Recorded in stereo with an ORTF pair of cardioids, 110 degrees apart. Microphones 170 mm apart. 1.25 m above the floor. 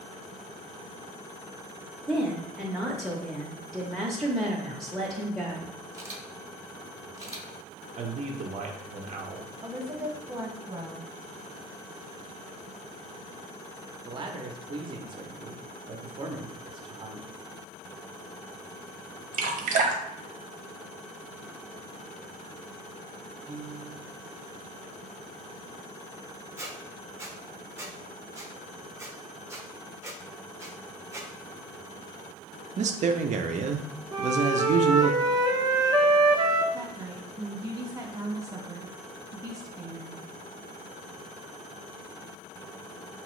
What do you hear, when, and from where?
2.1 s a woman speaking: straight ahead, 0.8 m
5.9 s a camera shutter: 20° right, 0.9 m
8.0 s a man speaking: 40° right, 0.7 m
9.6 s a woman speaking: 15° right, 1.2 m
14.1 s a man speaking: 30° right, 0.8 m
19.3 s dripping: 55° right, 0.8 m
23.5 s a piano: 15° right, 1.0 m
26.6 s a squeak: 15° right, 0.9 m
32.8 s a man speaking: 45° right, 0.6 m
34.1 s a flute: 25° right, 0.6 m
36.7 s a woman speaking: 20° right, 1.1 m